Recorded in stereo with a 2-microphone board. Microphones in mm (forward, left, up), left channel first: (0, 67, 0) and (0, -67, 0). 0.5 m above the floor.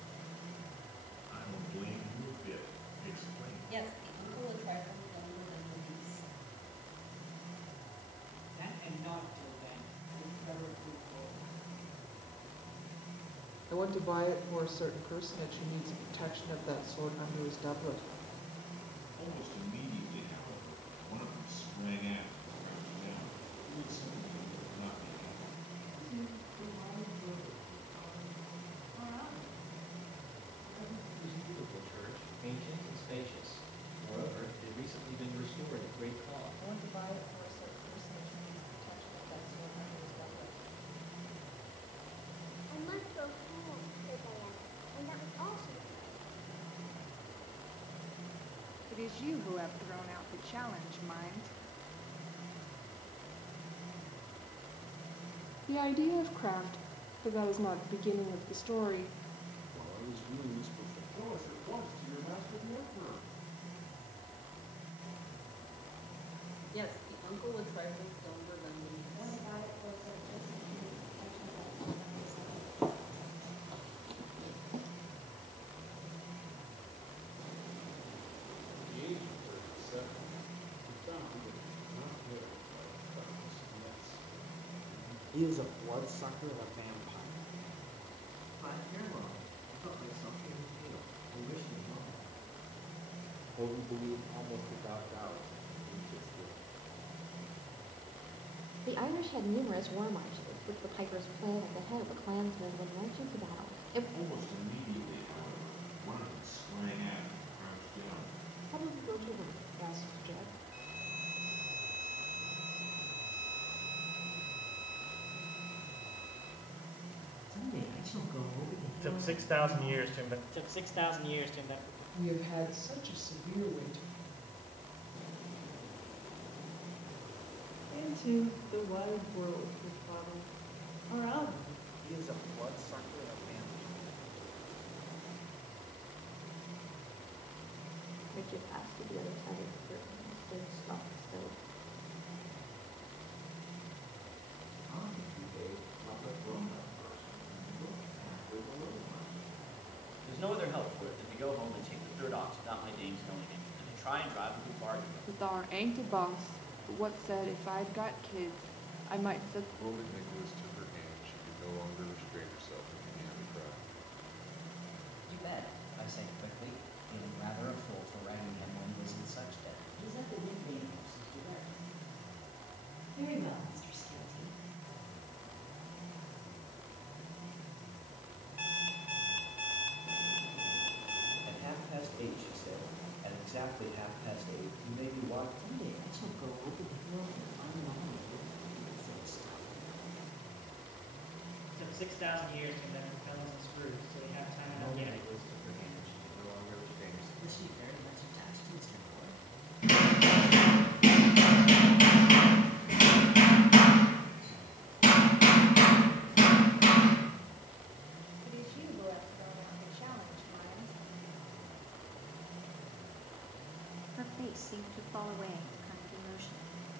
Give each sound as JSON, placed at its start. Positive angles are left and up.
{"t": 1.3, "sound": "a man speaking", "side_deg": 15, "distance_m": 5.5}
{"t": 3.7, "sound": "a woman speaking", "side_deg": -60, "distance_m": 2.5}
{"t": 8.6, "sound": "a man speaking", "side_deg": -25, "distance_m": 4.5}
{"t": 13.7, "sound": "a woman speaking", "side_deg": 35, "distance_m": 1.5}
{"t": 19.2, "sound": "a man speaking", "side_deg": 70, "distance_m": 4.0}
{"t": 25.8, "sound": "a woman speaking", "side_deg": -20, "distance_m": 4.0}
{"t": 31.1, "sound": "a man speaking", "side_deg": -5, "distance_m": 6.5}
{"t": 36.6, "sound": "a woman speaking", "side_deg": 35, "distance_m": 2.0}
{"t": 42.7, "sound": "a woman speaking", "side_deg": 30, "distance_m": 1.5}
{"t": 48.9, "sound": "a woman speaking", "side_deg": 0, "distance_m": 0.7}
{"t": 55.7, "sound": "a woman speaking", "side_deg": 30, "distance_m": 0.8}
{"t": 59.7, "sound": "a man speaking", "side_deg": -50, "distance_m": 1.4}
{"t": 61.1, "sound": "a man speaking", "side_deg": -40, "distance_m": 7.5}
{"t": 66.7, "sound": "a woman speaking", "side_deg": 30, "distance_m": 2.0}
{"t": 69.1, "sound": "a woman speaking", "side_deg": -10, "distance_m": 3.5}
{"t": 71.8, "sound": "running footsteps", "side_deg": 30, "distance_m": 1.0}
{"t": 78.7, "sound": "a man speaking", "side_deg": -50, "distance_m": 1.8}
{"t": 85.3, "sound": "a man speaking", "side_deg": -45, "distance_m": 1.1}
{"t": 88.6, "sound": "a man speaking", "side_deg": -10, "distance_m": 5.5}
{"t": 93.6, "sound": "a man speaking", "side_deg": -20, "distance_m": 1.0}
{"t": 98.9, "sound": "a woman speaking", "side_deg": -35, "distance_m": 1.2}
{"t": 104.1, "sound": "a man speaking", "side_deg": -20, "distance_m": 3.0}
{"t": 108.7, "sound": "a woman speaking", "side_deg": -30, "distance_m": 1.8}
{"t": 110.7, "sound": "a violin", "side_deg": 65, "distance_m": 1.2}
{"t": 117.5, "sound": "a man speaking", "side_deg": 5, "distance_m": 5.0}
{"t": 118.9, "sound": "a man speaking", "side_deg": -15, "distance_m": 1.5}
{"t": 120.5, "sound": "a man speaking", "side_deg": 45, "distance_m": 1.1}
{"t": 122.1, "sound": "a woman speaking", "side_deg": -30, "distance_m": 2.0}
{"t": 127.9, "sound": "a woman speaking", "side_deg": 50, "distance_m": 1.9}
{"t": 132.0, "sound": "a man speaking", "side_deg": -5, "distance_m": 1.6}
{"t": 138.3, "sound": "a woman speaking", "side_deg": 15, "distance_m": 1.1}
{"t": 144.9, "sound": "a man speaking", "side_deg": -10, "distance_m": 4.0}
{"t": 150.3, "sound": "a man speaking", "side_deg": -5, "distance_m": 2.5}
{"t": 155.3, "sound": "a woman speaking", "side_deg": -5, "distance_m": 0.7}
{"t": 159.7, "sound": "a man speaking", "side_deg": 0, "distance_m": 1.5}
{"t": 165.3, "sound": "a man speaking", "side_deg": 35, "distance_m": 2.5}
{"t": 169.9, "sound": "a man speaking", "side_deg": -40, "distance_m": 7.0}
{"t": 173.2, "sound": "a woman speaking", "side_deg": -45, "distance_m": 5.0}
{"t": 178.6, "sound": "an alarm clock", "side_deg": -15, "distance_m": 1.2}
{"t": 181.5, "sound": "a man speaking", "side_deg": -45, "distance_m": 2.5}
{"t": 185.6, "sound": "a man speaking", "side_deg": -40, "distance_m": 1.6}
{"t": 191.7, "sound": "a man speaking", "side_deg": 80, "distance_m": 4.0}
{"t": 194.7, "sound": "a man speaking", "side_deg": 5, "distance_m": 2.5}
{"t": 197.4, "sound": "a man speaking", "side_deg": -20, "distance_m": 3.5}
{"t": 199.8, "sound": "hammering", "side_deg": 75, "distance_m": 4.0}
{"t": 208.4, "sound": "a woman speaking", "side_deg": -45, "distance_m": 2.0}
{"t": 214.2, "sound": "a woman speaking", "side_deg": -20, "distance_m": 0.8}